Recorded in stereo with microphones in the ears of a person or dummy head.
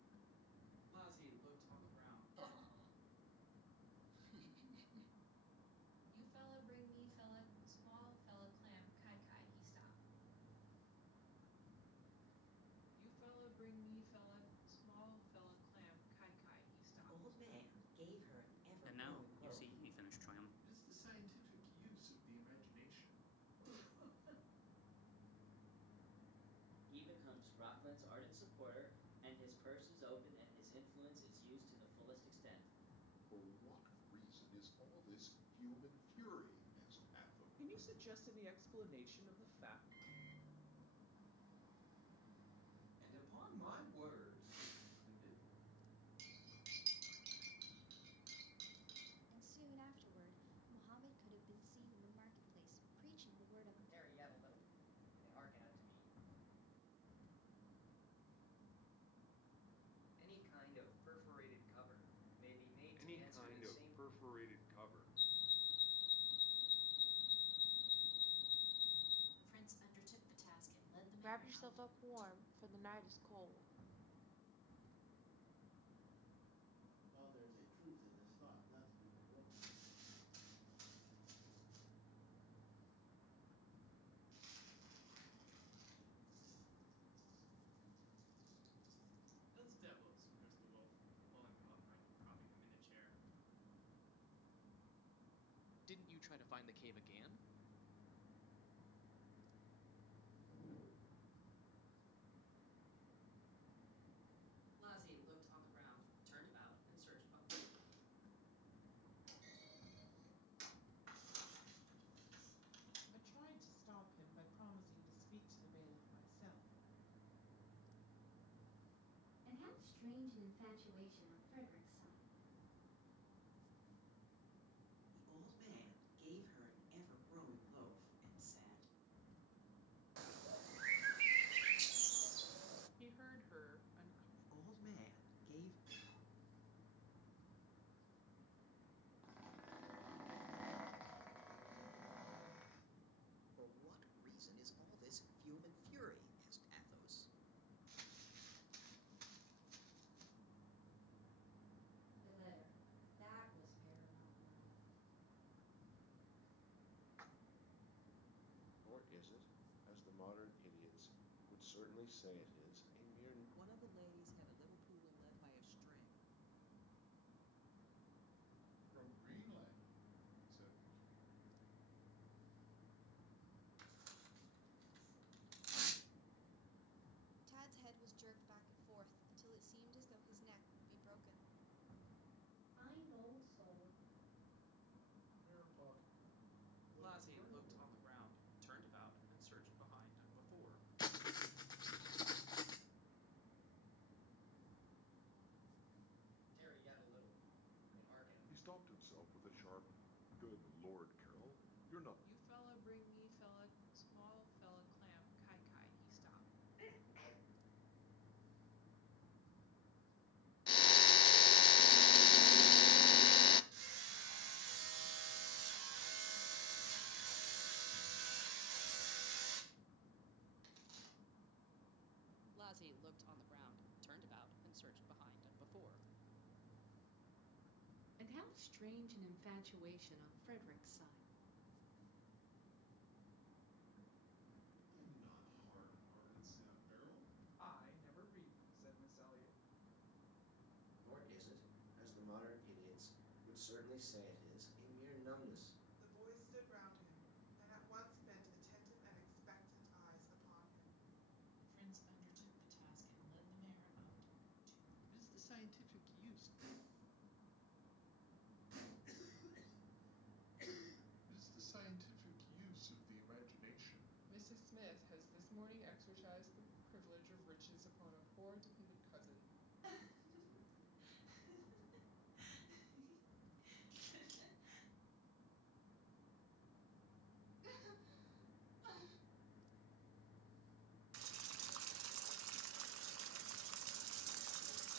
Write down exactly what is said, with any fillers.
Lassie looked on the ground. You fella bring me fella small fella clam kai kai. He stopped. You fella bring me fella small fella clam kai kai. He stopped. The old man gave her an ever And now you hope. see he finished trim. It is the scientific use of the imagination. He becomes Rockland's ardent supporter, and his purse is open and his influence is used to the fullest extent. For what reason is all this human fury, asked Athos. Can you suggest any explanation of the fact? And upon my word, concluded. And soon afterward, Mohammed could have been seen in the marketplace, preaching the word of... Tarry yet a little. They hearken unto me. Any kind of perforated cover may be made to Any answer kind the of same... perforated cover. The prince undertook the task and led the man... Wrap yourself up warm, for the night is cold. Well, there's a truth in this thought, not to be overlooked. Let's devils, cursed the wolf, pulling him upright and propping him in a chair. Didn't you try to find the cave again? Lassie looked on the ground, turned about, and searched upward. I tried to stop him by promising to speak to the bailiff myself. And how strange an infatuation on Frederick's side. The old man gave her an ever-growing loaf and said... He heard her and... The old man gave... For what reason is all this human fury, asked Athos. The letter. That was paramount now. Or is it, as the modern idiots would certainly say it is, a mere... One of the ladies had a little poodle led by a string. From Greenland, said the king. Tad's head was jerked back and forth until it seemed as though his neck would be broken. Fine old soul. Whereupon... Lassie looked on the ground, turned about, and searched behind and before. Tarry yet a little. They hearken. He stopped himself with a sharp, "Good Lord, Carol, you're not..." You fella bring me fella small fella clam kai kai. He stopped. Lassie looked on the ground, turned about, and searched behind and before. And how strange an infatuation on Frederick's side. I'm not hard-hearted, Sam Merrill. I never read them, said Miss Elliot. Nor is it, as the modern idiots would certainly say it is, a mere numbness. The boys stood round him, and at once bent attentive and expectant eyes upon him. The prince undertook the task and led the mare out to... It is the scientific use... It is the scientific use of the imagination. Missus Smith has this morning exercised the privilege of riches upon a poor dependent cousin.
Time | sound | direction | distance
0.9 | a woman speaking | 80° right | 8.5 m
2.4 | laughter | 35° right (ahead or behind) | 2.0 m
6.1 | a woman speaking | 70° right (ahead or behind) | 6.5 m
13.0 | a woman speaking | 85° left | 3.5 m
17.0 | a woman speaking | 35° right (ahead or behind) | 3 m
18.9 | a man speaking | 85° left | 1.2 m
20.6 | a man speaking | 85° right | 9.5 m
23.6 | a giggle | 75° right (ahead or behind) | 8 m
26.9 | a man speaking | 60° right (ahead or behind) | 3.5 m
33.3 | a man speaking | 35° left (ahead or behind) | 2.5 m
37.6 | a woman speaking | 20° right (ahead or behind) | 0.9 m
39.9 | a microwave | 15° right (ahead or behind) | 1.0 m
43.0 | a woman speaking | 80° right | 9.5 m
44.4 | a whoosh | 55° right (ahead or behind) | 4 m
46.2 | cutlery clinking | 70° right (ahead or behind) | 7.5 m
49.3 | a woman speaking | 55° right (ahead or behind) | 1.4 m
53.9 | a man speaking | 25° left (ahead or behind) | 3.5 m
60.2 | a man speaking | 85° left | 4 m
63.0 | a man speaking | 5° left (ahead or behind) | 1.8 m
65.2 | a fire alarm | 75° left (ahead or behind) | 3 m
69.4 | a woman speaking | 85° left | 4 m
71.2 | a woman speaking | 15° right (ahead or behind) | 0.8 m
77.1 | a man speaking | 75° right (ahead or behind) | 4.5 m
79.5 | crumpling | 75° right (ahead or behind) | 4.5 m
84.3 | a dropped coin | 65° right (ahead or behind) | 4 m
89.5 | a man speaking | 80° right | 5 m
95.9 | a man speaking | 55° left (ahead or behind) | 0.6 m
100.4 | a whoosh | 50° left (ahead or behind) | 4.5 m
104.8 | a woman speaking | 80° right | 8 m
107.5 | a gunshot | 40° right (ahead or behind) | 1.9 m
109.3 | a clunk | 80° right | 7 m
111.1 | tearing paper | 80° right | 5 m
113.1 | a woman speaking | 60° left (ahead or behind) | 3.5 m
119.5 | a woman speaking | 85° right | 7 m
125.1 | a woman speaking | 75° right (ahead or behind) | 5.5 m
130.2 | a bird | 70° right (ahead or behind) | 0.6 m
133.0 | a woman speaking | centre (ahead or behind) | 1.8 m
134.4 | a woman speaking | 75° left (ahead or behind) | 1.0 m
135.9 | a guitar | 70° right (ahead or behind) | 6.5 m
139.2 | a zipper | 5° right (ahead or behind) | 2.0 m
143.6 | a man speaking | 75° right (ahead or behind) | 1.2 m
147.9 | crumpling | 45° right (ahead or behind) | 1.1 m
152.2 | a woman speaking | 85° right | 5 m
157.2 | a splash | 15° right (ahead or behind) | 1.3 m
158.8 | a man speaking | 40° left (ahead or behind) | 1.2 m
163.6 | a woman speaking | 75° right (ahead or behind) | 0.6 m
168.9 | a man speaking | 80° right | 5 m
173.8 | tearing paper | 65° right (ahead or behind) | 1.6 m
177.5 | a woman speaking | 30° right (ahead or behind) | 1.0 m
182.8 | a woman speaking | 75° right (ahead or behind) | 4 m
185.4 | a man speaking | 85° right | 6.5 m
187.0 | a woman speaking | 85° right | 2.0 m
191.0 | writing | 30° left (ahead or behind) | 0.6 m
196.6 | a man speaking | 75° right (ahead or behind) | 7.5 m
198.5 | a man speaking | 20° left (ahead or behind) | 1.0 m
202.2 | a woman speaking | 75° left (ahead or behind) | 1.7 m
206.8 | a sneeze | 45° left (ahead or behind) | 2.5 m
210.7 | a drill | 25° left (ahead or behind) | 0.5 m
213.7 | hammering | 75° right (ahead or behind) | 1.0 m
220.6 | a crack | 80° right | 5 m
222.6 | a woman speaking | 35° right (ahead or behind) | 0.6 m
228.2 | a woman speaking | 65° right (ahead or behind) | 1.0 m
234.9 | a man speaking | 65° right (ahead or behind) | 5 m
237.6 | a woman speaking | 30° left (ahead or behind) | 2.5 m
241.0 | a man speaking | 70° right (ahead or behind) | 5 m
246.0 | a woman speaking | 85° right | 5 m
251.6 | a woman speaking | 60° right (ahead or behind) | 4.5 m
255.1 | a man speaking | 35° left (ahead or behind) | 1.6 m
256.6 | knocking | 75° right (ahead or behind) | 8.5 m
259.1 | a cough | 65° left (ahead or behind) | 3 m
261.3 | a man speaking | 35° right (ahead or behind) | 2.5 m
264.3 | a woman speaking | 25° right (ahead or behind) | 2.5 m
269.8 | a giggle | 80° right | 4 m
273.9 | scissors | 75° right (ahead or behind) | 6.5 m
277.6 | a gasp | 70° right (ahead or behind) | 4 m
281.1 | boiling | 80° right | 0.7 m